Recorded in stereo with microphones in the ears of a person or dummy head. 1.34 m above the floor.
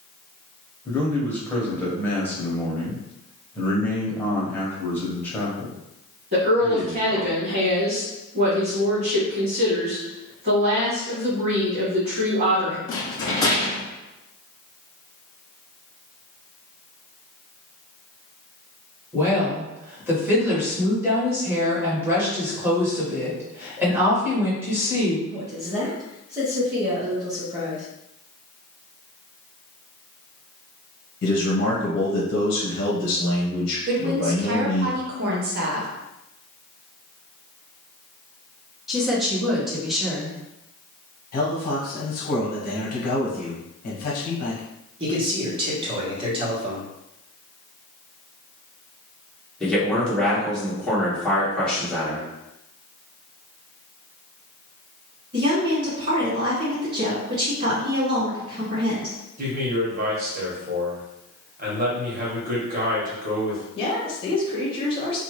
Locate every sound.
0.8 s a man speaking: 10° left (ahead or behind), 0.9 m
6.3 s a woman speaking: 50° right (ahead or behind), 1.1 m
12.9 s a rattle: 20° left (ahead or behind), 0.6 m
19.1 s a woman speaking: 10° right (ahead or behind), 1.5 m
25.3 s a woman speaking: 20° right (ahead or behind), 1.0 m
31.2 s a man speaking: 60° left (ahead or behind), 0.9 m
33.9 s a woman speaking: 55° right (ahead or behind), 0.9 m
38.9 s a woman speaking: 5° right (ahead or behind), 1.2 m
41.3 s a man speaking: 45° left (ahead or behind), 1.0 m
45.0 s a man speaking: 25° right (ahead or behind), 1.2 m
49.6 s a man speaking: 10° left (ahead or behind), 1.2 m
55.3 s a woman speaking: 35° right (ahead or behind), 1.7 m
59.4 s a man speaking: 50° right (ahead or behind), 1.1 m
63.8 s a woman speaking: 30° left (ahead or behind), 1.4 m